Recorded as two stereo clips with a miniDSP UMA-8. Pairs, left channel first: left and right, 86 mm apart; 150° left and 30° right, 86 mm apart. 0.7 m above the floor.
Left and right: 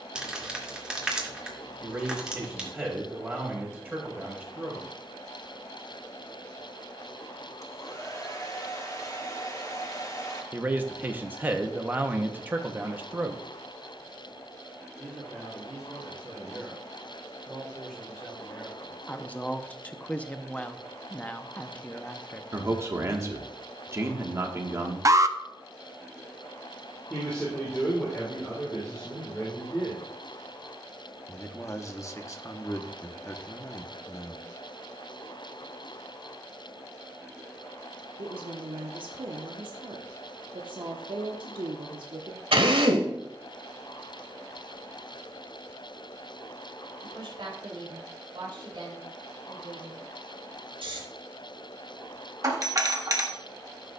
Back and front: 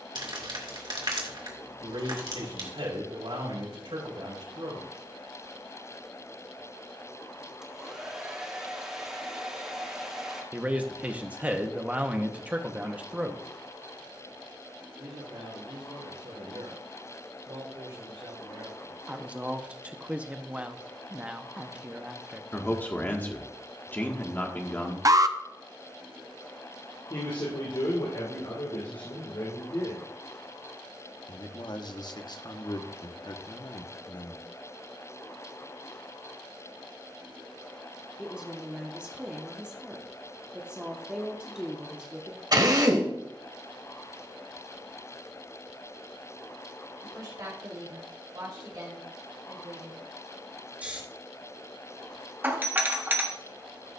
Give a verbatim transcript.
Raise the patient's head, allowing it to trickle down his throat. He raised the patient's head, allowing it to trickle down his throat. I resolved to quiz him well, now and hereafter. Her hopes were answered. Jane had not begun. He was simply doing what every other businessman regularly did. And it was the six hundred thirty-ninth note. It was when the man was playing on his harp that Saul failed to do what his wicked He pushed back the lever, watched again, and waited.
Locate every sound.
0.1 s crumpling: 10° right, 2 m
1.8 s a man speaking: 20° right, 4.5 m
7.6 s a hair dryer: 50° left, 1.8 m
10.5 s a man speaking: 70° right, 0.8 m
15.0 s a man speaking: straight ahead, 2.5 m
19.1 s a woman speaking: 35° left, 0.7 m
22.5 s a man speaking: 145° right, 1.4 m
25.1 s an alarm: 55° right, 0.6 m
27.1 s a man speaking: 165° left, 3 m
31.3 s a man speaking: 135° left, 0.9 m
38.2 s a woman speaking: 110° right, 1.1 m
42.5 s a drill: 75° right, 1.5 m
47.0 s a woman speaking: 70° right, 3 m
50.8 s snoring: 105° right, 4 m
52.4 s a doorbell: 85° right, 1.2 m